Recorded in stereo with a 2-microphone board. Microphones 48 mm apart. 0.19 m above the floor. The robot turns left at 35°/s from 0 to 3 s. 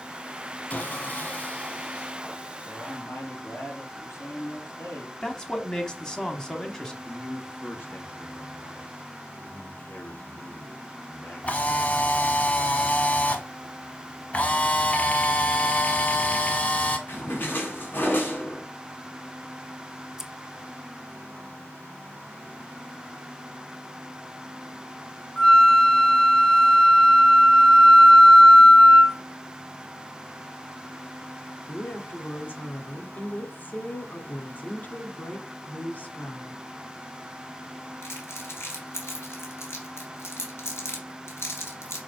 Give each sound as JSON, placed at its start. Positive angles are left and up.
{"t": 0.7, "sound": "sawing", "azimuth_deg": 105, "distance_m": 1.4}
{"t": 2.6, "sound": "a man speaking", "side_deg": 60, "distance_m": 3.5}
{"t": 5.2, "sound": "a man speaking", "side_deg": 15, "distance_m": 1.1}
{"t": 7.0, "sound": "a man speaking", "side_deg": 50, "distance_m": 2.0}
{"t": 11.4, "sound": "a camera shutter", "side_deg": 30, "distance_m": 1.2}
{"t": 17.1, "sound": "a splash", "side_deg": 45, "distance_m": 2.5}
{"t": 20.2, "sound": "scissors", "side_deg": -10, "distance_m": 0.7}
{"t": 25.4, "sound": "a flute", "side_deg": 15, "distance_m": 0.6}
{"t": 31.7, "sound": "a woman speaking", "side_deg": 40, "distance_m": 1.4}
{"t": 38.0, "sound": "crumpling", "side_deg": 65, "distance_m": 2.5}